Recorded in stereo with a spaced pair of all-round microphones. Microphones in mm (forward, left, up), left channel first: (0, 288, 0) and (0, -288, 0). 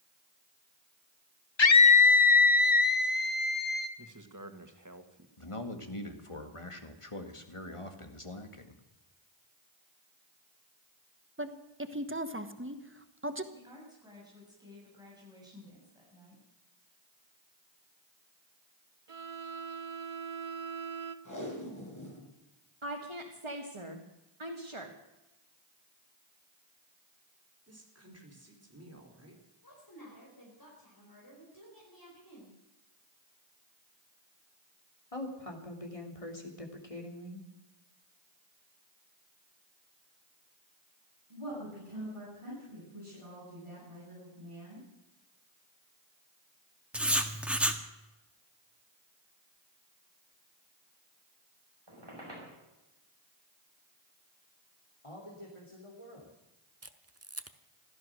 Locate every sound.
1.6 s a scream: 50° left (ahead or behind), 0.7 m; by 3.9 s 60° left (ahead or behind), 2 m
4.0 s a man speaking: 30° right (ahead or behind), 1.8 m
5.4 s a man speaking: 60° left (ahead or behind), 2.0 m
11.4 s a woman speaking: 20° right (ahead or behind), 1.3 m
13.5 s a woman speaking: 5° right (ahead or behind), 7 m
19.1 s a violin: 65° right (ahead or behind), 0.9 m
21.2 s tape being pulled: 30° left (ahead or behind), 4.5 m
22.8 s a woman speaking: 55° right (ahead or behind), 1.8 m
27.7 s a woman speaking: 25° right (ahead or behind), 4 m
29.6 s a woman speaking: 35° left (ahead or behind), 5 m
35.1 s a woman speaking: 70° left (ahead or behind), 3 m
41.3 s a woman speaking: 60° right (ahead or behind), 10 m
46.9 s writing: centre (ahead or behind), 1.6 m
51.9 s a squeak: 45° right (ahead or behind), 6 m
55.0 s a man speaking: 60° left (ahead or behind), 3 m
56.8 s a camera shutter: 25° right (ahead or behind), 1.0 m